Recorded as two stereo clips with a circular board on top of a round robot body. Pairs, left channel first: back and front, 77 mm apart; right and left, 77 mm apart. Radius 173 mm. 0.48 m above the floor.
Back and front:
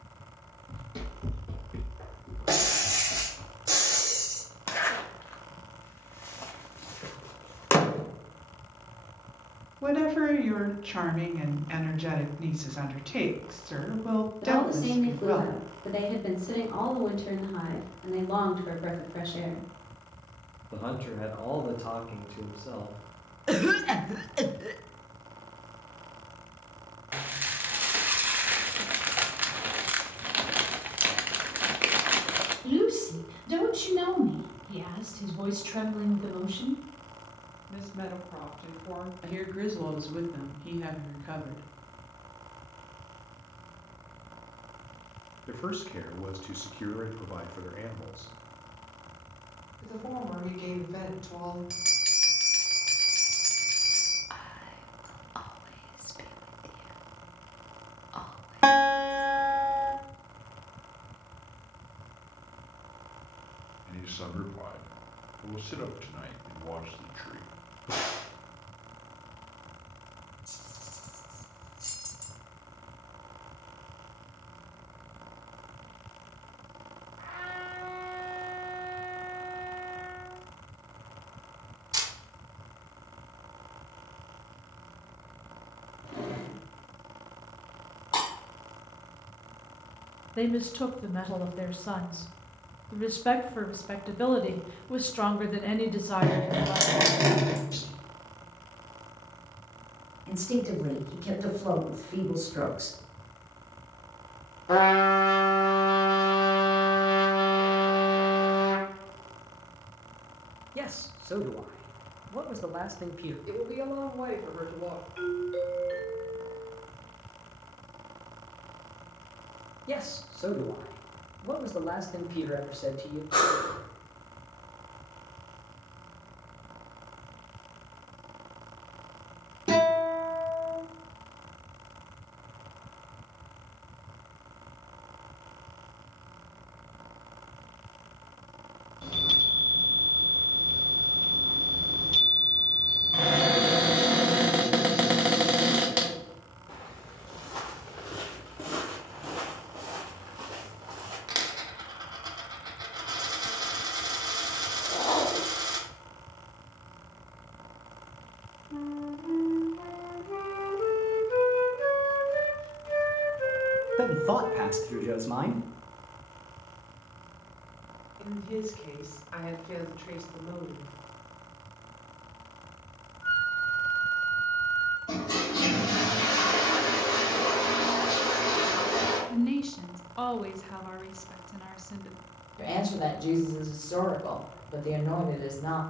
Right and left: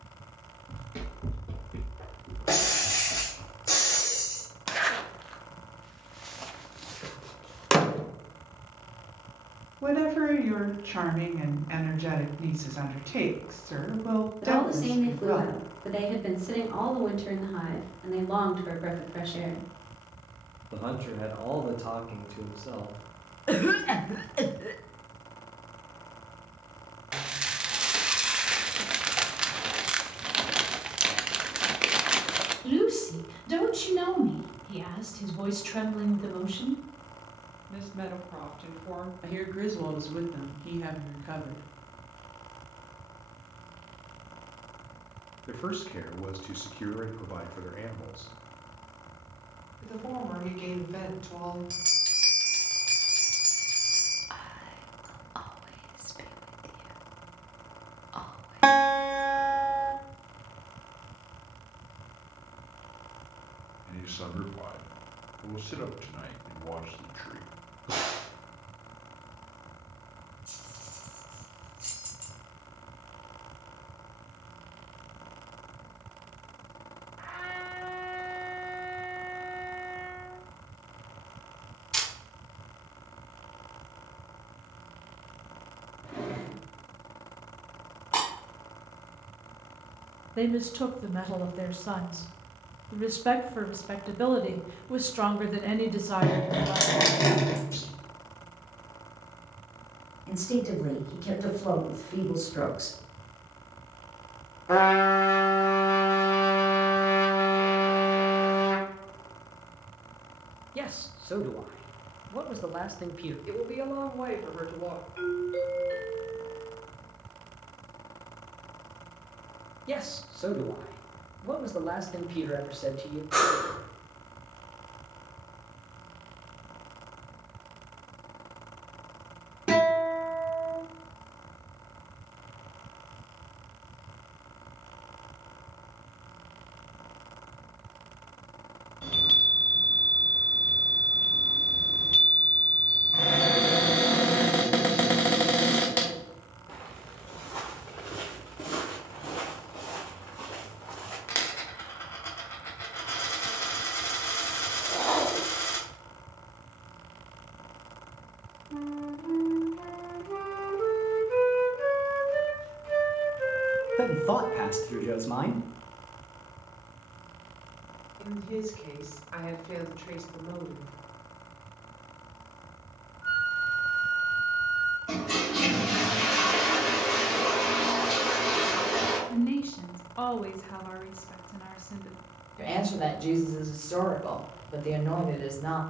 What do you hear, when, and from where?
0.7 s running footsteps: 20° left, 0.7 m; by 3.5 s 155° left, 1.2 m
2.5 s breaking glass: 40° right, 1.2 m
4.7 s a zipper: 175° right, 0.9 m
9.8 s a woman speaking: 75° left, 1.1 m
14.4 s a woman speaking: 170° left, 1.9 m
20.7 s a man speaking: 130° left, 0.8 m
23.5 s a cough: 70° right, 0.7 m
27.1 s dishes clattering: 25° left, 0.5 m
32.6 s a woman speaking: straight ahead, 1.3 m
37.7 s a woman speaking: 155° left, 1.2 m
39.2 s a woman speaking: 55° left, 1.1 m
45.5 s a man speaking: 140° right, 0.8 m
49.8 s a woman speaking: 160° right, 1.6 m
51.7 s a bell: 80° left, 1.0 m
54.3 s whispering: 135° left, 0.7 m
58.6 s a guitar: 40° left, 1.5 m
63.9 s a man speaking: 130° right, 1.0 m
67.9 s a crack: 125° left, 1.1 m
70.5 s keys jangling: 160° left, 1.4 m
77.2 s a trumpet: 15° left, 1.2 m
81.9 s a camera shutter: 5° right, 1.0 m
86.0 s a drawer: 160° right, 2.0 m
88.1 s breaking glass: 155° right, 1.2 m
90.4 s a woman speaking: 130° left, 0.9 m
96.2 s dripping: 50° right, 0.7 m
97.7 s a clunk: 145° right, 1.1 m
100.3 s a woman speaking: 45° right, 1.8 m
104.7 s a trumpet: 145° right, 0.6 m
110.8 s a man speaking: 35° left, 0.7 m
113.5 s a woman speaking: 25° left, 1.2 m
115.2 s a doorbell: 110° right, 1.5 m
119.9 s a man speaking: 170° left, 1.7 m
123.3 s breathing: 175° right, 0.9 m
129.7 s a guitar: 15° left, 1.1 m
139.0 s a chime: 160° right, 2.0 m
143.1 s a cupboard door: 50° right, 1.3 m
146.7 s footsteps: 160° right, 1.5 m; by 151.2 s 20° right, 1.2 m
151.3 s a dropped coin: 35° right, 0.7 m
154.8 s a whoosh: 165° right, 0.7 m
158.7 s a flute: 170° left, 2 m
164.0 s a man speaking: 45° right, 0.9 m
168.2 s a woman speaking: 130° left, 1.6 m
173.2 s a flute: 125° left, 1.5 m
175.1 s a toilet flushing: straight behind, 1.8 m
179.3 s a woman speaking: 100° right, 0.7 m
182.6 s a woman speaking: 165° right, 1.6 m